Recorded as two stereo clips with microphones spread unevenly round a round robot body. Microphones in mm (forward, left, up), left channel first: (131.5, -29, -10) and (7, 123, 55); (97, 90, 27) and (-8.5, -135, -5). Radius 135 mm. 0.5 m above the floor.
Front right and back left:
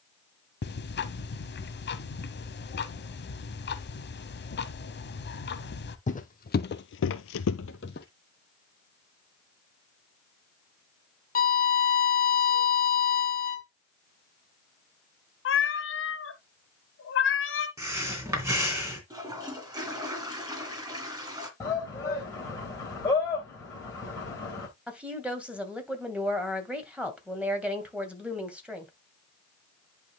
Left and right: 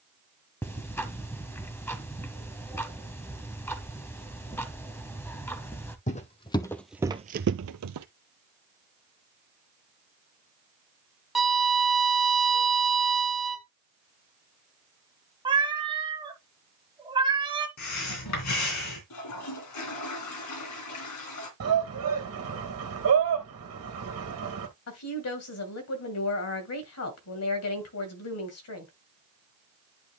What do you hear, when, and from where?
0.6 s ticking: 15° right, 1.1 m
6.1 s footsteps: 10° left, 1.2 m; by 8.1 s 115° right, 0.9 m
11.3 s a violin: 30° right, 1.0 m
15.4 s a cat meowing: 45° right, 1.5 m
17.8 s breathing: 50° left, 3 m
19.1 s a toilet flushing: 60° left, 2.5 m
21.6 s a shout: 120° right, 2 m
24.9 s a woman speaking: 40° left, 2.5 m